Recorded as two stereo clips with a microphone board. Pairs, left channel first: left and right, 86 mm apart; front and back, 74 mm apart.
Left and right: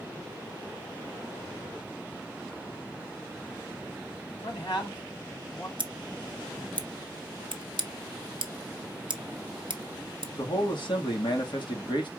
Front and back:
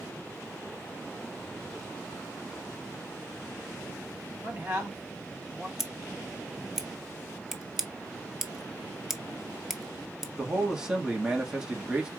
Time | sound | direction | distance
4.4 | a man speaking | 110° left | 2.5 m
5.8 | scissors | 95° right | 0.6 m
10.3 | a man speaking | 100° left | 1.6 m